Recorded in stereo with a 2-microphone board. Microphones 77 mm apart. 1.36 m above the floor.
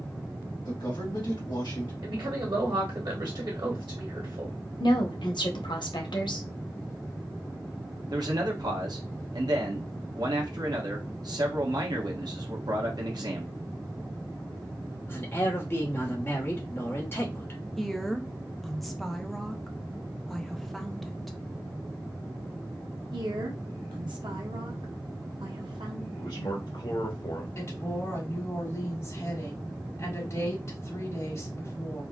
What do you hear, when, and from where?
0.7 s a man speaking: 70° left (ahead or behind), 2 m
2.0 s a woman speaking: 70° right (ahead or behind), 1.9 m
4.8 s a woman speaking: 90° left, 1.0 m
8.1 s a man speaking: 60° right (ahead or behind), 1.3 m
15.1 s a man speaking: 30° left (ahead or behind), 1.3 m
17.8 s a woman speaking: centre (ahead or behind), 0.7 m
23.1 s a woman speaking: 80° right, 1.2 m
26.2 s a man speaking: 75° left (ahead or behind), 1.2 m
27.6 s a woman speaking: 40° left (ahead or behind), 2.5 m